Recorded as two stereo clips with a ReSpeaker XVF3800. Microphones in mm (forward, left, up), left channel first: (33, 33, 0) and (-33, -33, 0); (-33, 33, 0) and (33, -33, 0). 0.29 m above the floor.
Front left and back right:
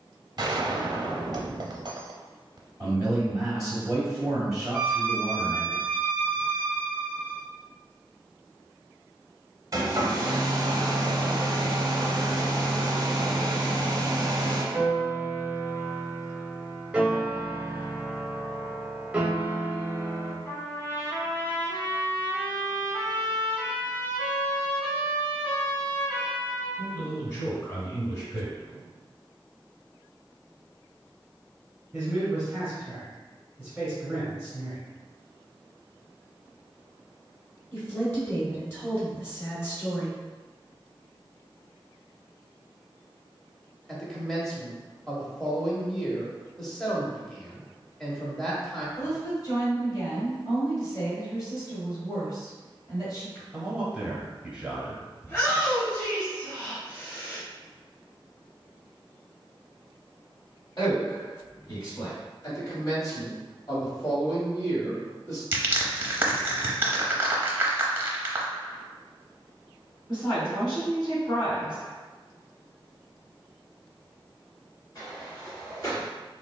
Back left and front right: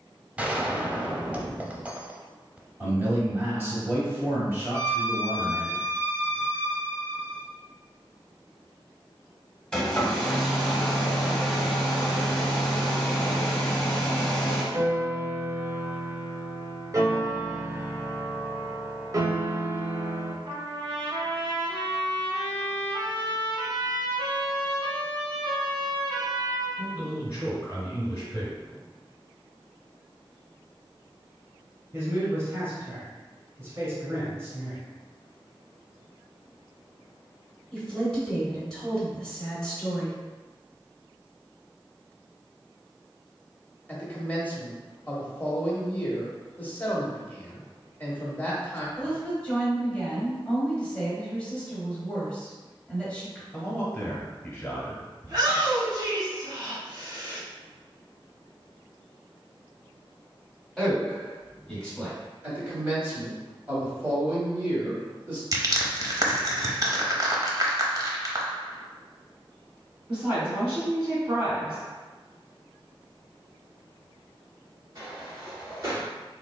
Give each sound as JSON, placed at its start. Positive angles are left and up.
{"t": 0.4, "sound": "a gunshot", "azimuth_deg": -115, "distance_m": 0.5}
{"t": 2.8, "sound": "a man speaking", "azimuth_deg": -65, "distance_m": 1.2}
{"t": 4.7, "sound": "a violin", "azimuth_deg": -75, "distance_m": 0.7}
{"t": 9.7, "sound": "a hair dryer", "azimuth_deg": -150, "distance_m": 0.8}
{"t": 14.7, "sound": "a piano", "azimuth_deg": -65, "distance_m": 0.6}
{"t": 20.4, "sound": "a trumpet", "azimuth_deg": -20, "distance_m": 1.0}
{"t": 26.8, "sound": "a man speaking", "azimuth_deg": 90, "distance_m": 1.6}
{"t": 31.9, "sound": "a man speaking", "azimuth_deg": -70, "distance_m": 1.3}
{"t": 37.7, "sound": "a woman speaking", "azimuth_deg": 55, "distance_m": 1.6}
{"t": 43.9, "sound": "a man speaking", "azimuth_deg": 120, "distance_m": 0.9}
{"t": 49.0, "sound": "a woman speaking", "azimuth_deg": 60, "distance_m": 1.4}
{"t": 53.5, "sound": "a man speaking", "azimuth_deg": 165, "distance_m": 1.0}
{"t": 55.2, "sound": "a shout", "azimuth_deg": 0, "distance_m": 1.9}
{"t": 60.8, "sound": "a man speaking", "azimuth_deg": 50, "distance_m": 1.3}
{"t": 62.4, "sound": "a man speaking", "azimuth_deg": 15, "distance_m": 1.8}
{"t": 65.5, "sound": "crushing", "azimuth_deg": -75, "distance_m": 0.7}
{"t": 70.1, "sound": "a woman speaking", "azimuth_deg": 0, "distance_m": 1.9}
{"t": 75.0, "sound": "a sliding door", "azimuth_deg": 0, "distance_m": 2.0}